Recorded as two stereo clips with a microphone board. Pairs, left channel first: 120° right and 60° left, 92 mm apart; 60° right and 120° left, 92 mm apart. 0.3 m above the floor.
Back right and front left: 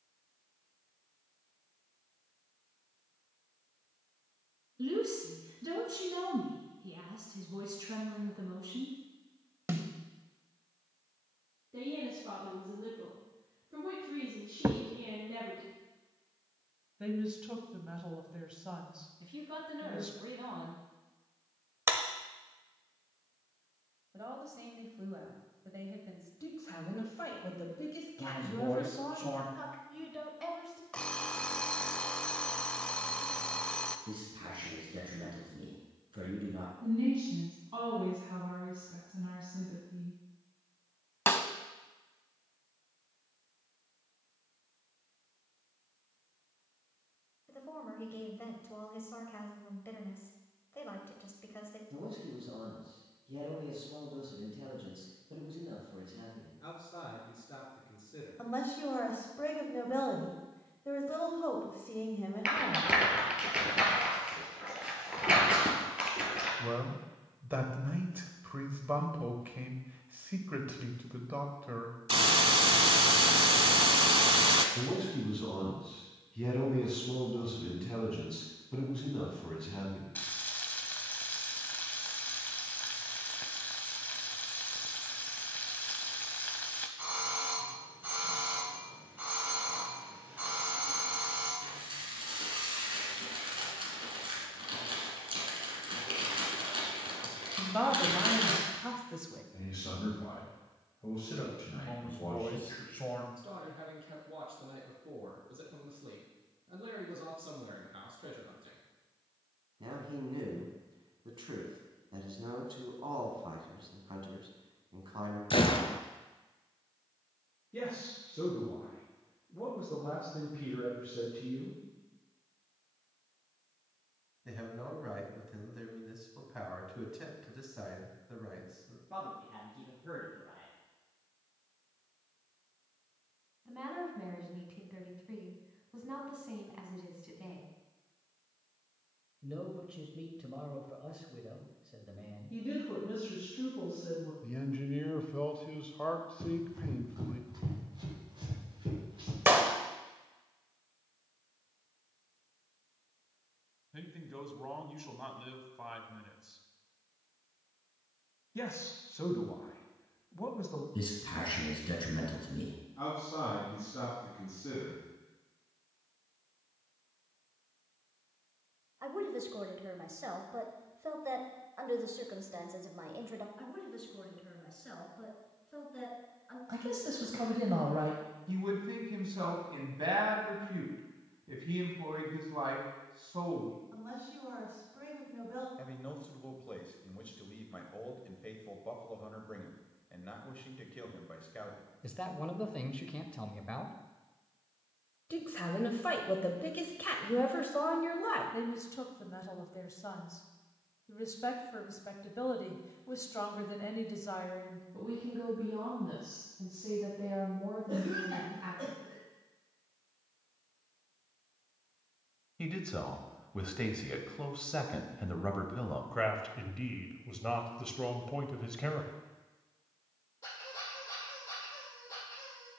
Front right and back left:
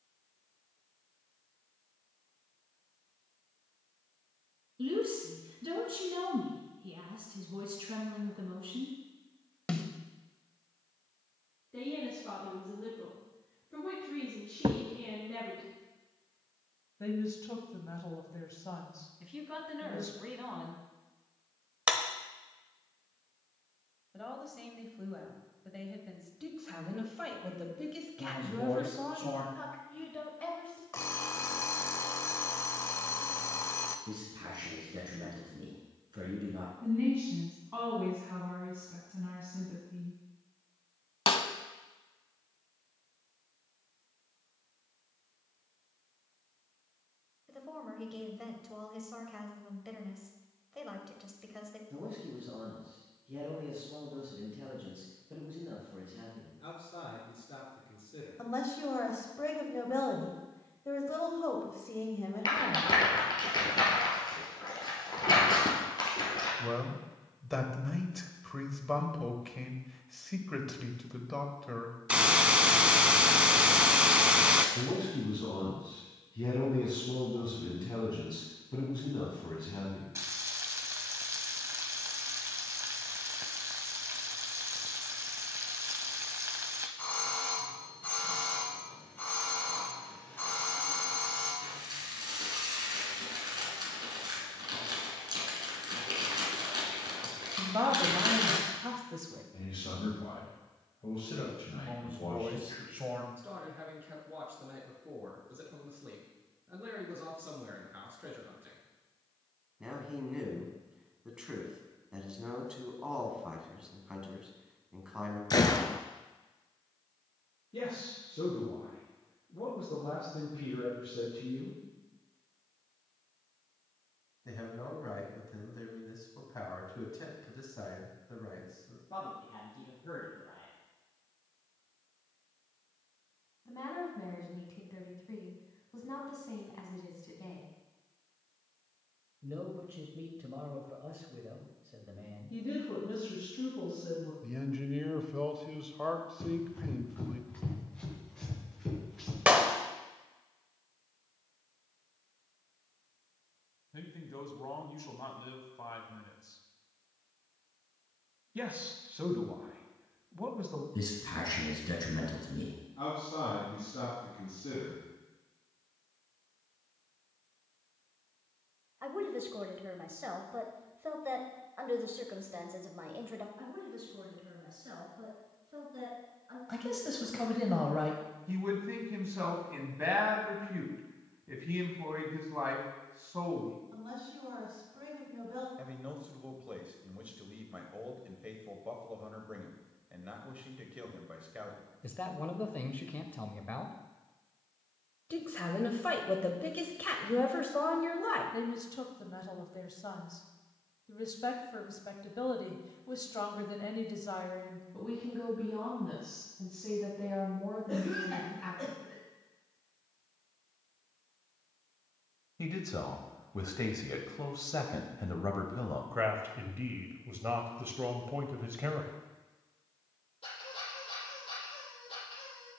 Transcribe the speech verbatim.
"Lucy, don't you know me?" he asked, his voice trembling with emotion. Diana's father was a Liberal, for which reason she and Anne never did. They mistook the mettle of their sons. If you've got the nerve, breathe on. But all the same they flew out, for they had been sticks having a fight with the biggest cat you ever saw. Huck, you don't ever see. This passion is detrimental to me, for you do not. The nations always have our respect and our sympathy. To the former he gave vent to all his sarcasm and bitterness. They liked it just because they... The whiskey was honest. He had only a small dose of intelligence, but it was enough for its happiness. Outside, he stopped to consider. Unless you are a sprig of nobility, there is little hope of seeing him at home. Well, that night Prince Bumpo came secretly to the doctor. The whiskey was honest. He had only a small dose of intelligence, but it was enough for its happiness. Bob the lion is tough this way. And his son replied, I will sit up tonight and watch the bears. Started having kept watch the night before, was at home asleep, and Larry was off somewhere in the house treasure hunting. Now he knew the truth that is known to all fighters and hunters and climbers. Yes, so do I. What was the last thing Peter ever said to you? They have no right within their municipal power to attempt to decide the rights. Probably hadn't even heard of the riot. The manner of marriage in eighteen thirty-three was not the same as it is today. No butcher's meat tomorrow for us, widow, said the man. He did what Mister Struble said. The engineer felt his heart sink painfully. Anything goes wrong, you shall not live five minutes. Yes, so do I. What was the... This passion is detrimental to me. Outside, he stopped to consider. I would have escorted her myself, but felt that, under the circumstances of my introduction... I would have escorted her myself, but felt that... I guess this was covered in all right. He would think himself in bad repute if he employed his life solely. Unless you are a sprig of nobility. Having no suitable place in which to leave my old and faithful buffalo hunter Brigham, and not wishing to kill him by scouting. Is that one of the things you can't tell me about? Dick's having a fight with the biggest cat you ever saw in your life. They mistook the mettle of their sons. The respect for respectability was stronger than any desire in... But we can go beyond this and say that they are more than merely happy. He did so, with Stacy a close second and the rubber pillow. Craft, indeed, was not the strong point of his character.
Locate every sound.
4.8 s a woman speaking: 100° left, 3 m
9.7 s a snare drum: 10° left, 1.0 m
11.7 s a woman speaking: 15° left, 4 m
14.6 s a crack: 110° left, 0.5 m
17.0 s a woman speaking: 20° right, 1.7 m
19.2 s a woman speaking: 40° left, 2.5 m
21.9 s a clap: 60° left, 1.0 m
24.1 s a woman speaking: 30° left, 1.8 m
26.4 s a woman speaking: 155° right, 1.8 m
28.2 s a man speaking: 70° right, 3.5 m
29.6 s a woman speaking: 20° right, 1.5 m
30.9 s an alarm clock: 55° right, 0.6 m
34.1 s a man speaking: 85° left, 3 m
36.8 s a woman speaking: 55° left, 2.5 m
41.3 s a snare drum: 60° right, 0.7 m
47.5 s a woman speaking: 155° right, 1.5 m
51.9 s a man speaking: 50° left, 5.5 m
56.6 s a man speaking: 75° right, 3.5 m
58.4 s a woman speaking: 80° right, 1.6 m
62.5 s a rattle: 20° right, 2.5 m
66.6 s a man speaking: 30° left, 1.2 m
72.1 s a hiss: 45° left, 0.8 m
74.8 s a man speaking: 40° right, 2.5 m
80.2 s frying: 175° left, 0.9 m
87.0 s a doorbell: straight ahead, 2 m
91.6 s dishes clattering: 80° left, 2.5 m
97.6 s a woman speaking: 135° left, 1.4 m
99.5 s a man speaking: 70° right, 5 m
101.8 s a man speaking: straight behind, 1.4 m
103.4 s a man speaking: 55° left, 3.5 m
109.8 s a man speaking: 40° left, 2 m
115.5 s a gunshot: 105° right, 0.7 m
117.7 s a man speaking: 45° right, 4.5 m
124.5 s a man speaking: 25° right, 2.5 m
129.1 s a man speaking: 20° right, 4.5 m
133.7 s a woman speaking: 15° right, 2.5 m
139.4 s a man speaking: 130° left, 1.4 m
142.5 s a woman speaking: 55° right, 2.0 m
144.4 s a man speaking: 165° right, 0.9 m
146.4 s running footsteps: straight ahead, 4 m; by 149.4 s 30° left, 5.5 m
149.5 s a clap: 75° left, 0.9 m
153.9 s a man speaking: 25° right, 1.4 m
158.6 s a man speaking: 170° right, 1.4 m
160.9 s a man speaking: 95° right, 3 m
163.0 s a man speaking: 65° right, 3.5 m
169.0 s a woman speaking: 80° left, 1.1 m
173.6 s a woman speaking: 155° left, 3.5 m
176.7 s a man speaking: 30° left, 1.2 m
178.5 s a man speaking: 60° left, 2 m
183.9 s a woman speaking: 120° left, 3.5 m
185.8 s a man speaking: straight behind, 1.4 m
192.0 s a man speaking: 70° right, 0.9 m
195.3 s a woman speaking: 90° right, 1.2 m
198.5 s a woman speaking: 80° right, 1.2 m
204.9 s a woman speaking: 20° left, 2 m
207.9 s a cough: 25° left, 4.5 m
212.6 s a man speaking: 50° right, 1.1 m
216.1 s a man speaking: 165° left, 1.2 m
220.4 s a squeak: 60° right, 5 m